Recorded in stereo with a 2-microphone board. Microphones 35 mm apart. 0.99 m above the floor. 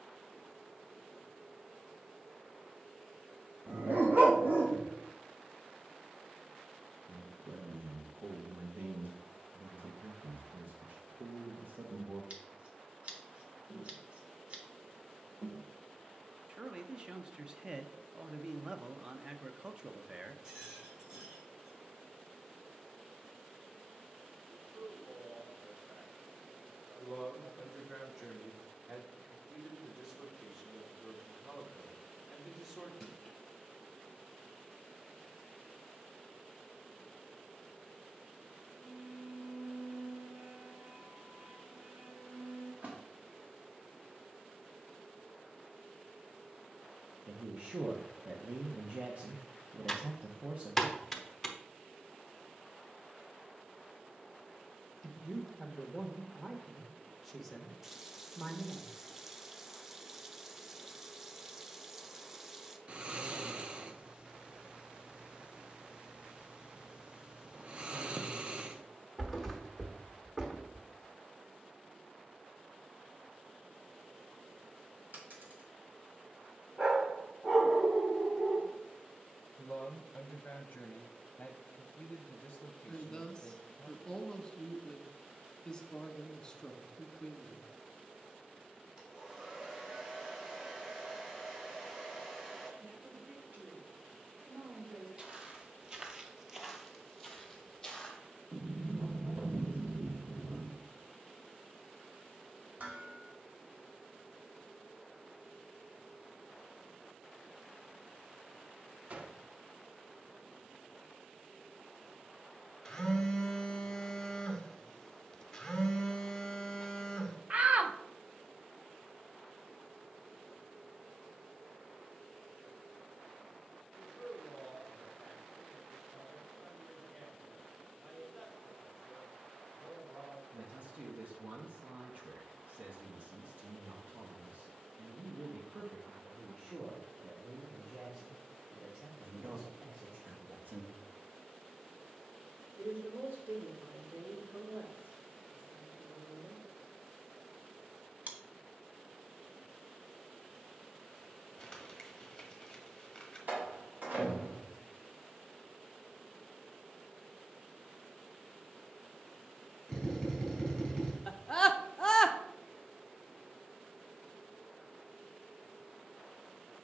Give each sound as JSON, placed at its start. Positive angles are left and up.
{"t": 3.7, "sound": "a dog barking", "side_deg": -80, "distance_m": 2.5}
{"t": 7.1, "sound": "a man speaking", "side_deg": -60, "distance_m": 1.1}
{"t": 12.3, "sound": "scissors", "side_deg": -35, "distance_m": 1.2}
{"t": 13.7, "sound": "tapping", "side_deg": -15, "distance_m": 1.6}
{"t": 16.5, "sound": "a man speaking", "side_deg": -25, "distance_m": 0.5}
{"t": 20.4, "sound": "a rattle", "side_deg": -25, "distance_m": 2.5}
{"t": 24.5, "sound": "a man speaking", "side_deg": -55, "distance_m": 2.5}
{"t": 27.0, "sound": "a man speaking", "side_deg": -15, "distance_m": 1.8}
{"t": 33.0, "sound": "crushing", "side_deg": 0, "distance_m": 4.0}
{"t": 38.6, "sound": "a violin", "side_deg": -55, "distance_m": 1.8}
{"t": 42.8, "sound": "a splash", "side_deg": -45, "distance_m": 1.5}
{"t": 47.3, "sound": "a man speaking", "side_deg": -45, "distance_m": 0.8}
{"t": 49.9, "sound": "typing on a keyboard", "side_deg": 5, "distance_m": 0.9}
{"t": 55.0, "sound": "a man speaking", "side_deg": 0, "distance_m": 0.9}
{"t": 57.8, "sound": "a running tap", "side_deg": -10, "distance_m": 0.6}
{"t": 62.9, "sound": "snoring", "side_deg": -30, "distance_m": 0.6}
{"t": 69.2, "sound": "a thud", "side_deg": -5, "distance_m": 1.0}
{"t": 75.1, "sound": "a dropped coin", "side_deg": -60, "distance_m": 1.8}
{"t": 76.8, "sound": "a dog barking", "side_deg": -15, "distance_m": 0.8}
{"t": 79.6, "sound": "a man speaking", "side_deg": 45, "distance_m": 0.6}
{"t": 82.9, "sound": "a woman speaking", "side_deg": 20, "distance_m": 1.2}
{"t": 89.0, "sound": "a hair dryer", "side_deg": -20, "distance_m": 1.8}
{"t": 92.8, "sound": "a woman speaking", "side_deg": -55, "distance_m": 2.5}
{"t": 95.2, "sound": "footsteps", "side_deg": -25, "distance_m": 1.4}
{"t": 98.5, "sound": "a sliding door", "side_deg": -80, "distance_m": 2.0}
{"t": 102.8, "sound": "dishes clattering", "side_deg": -50, "distance_m": 1.5}
{"t": 109.1, "sound": "a gunshot", "side_deg": -35, "distance_m": 0.6}
{"t": 112.8, "sound": "a phone buzzing", "side_deg": 15, "distance_m": 0.8}
{"t": 117.5, "sound": "a shout", "side_deg": -35, "distance_m": 0.7}
{"t": 124.0, "sound": "a man speaking", "side_deg": -5, "distance_m": 1.8}
{"t": 130.5, "sound": "a man speaking", "side_deg": -55, "distance_m": 1.1}
{"t": 136.2, "sound": "a man speaking", "side_deg": -20, "distance_m": 1.7}
{"t": 139.2, "sound": "a man speaking", "side_deg": -65, "distance_m": 1.4}
{"t": 142.8, "sound": "a woman speaking", "side_deg": -70, "distance_m": 3.5}
{"t": 148.3, "sound": "chewing", "side_deg": -50, "distance_m": 1.0}
{"t": 151.6, "sound": "crumpling", "side_deg": 15, "distance_m": 1.5}
{"t": 153.5, "sound": "a door slam", "side_deg": -60, "distance_m": 2.5}
{"t": 159.9, "sound": "a drill", "side_deg": 10, "distance_m": 3.0}
{"t": 161.3, "sound": "a scream", "side_deg": 20, "distance_m": 0.6}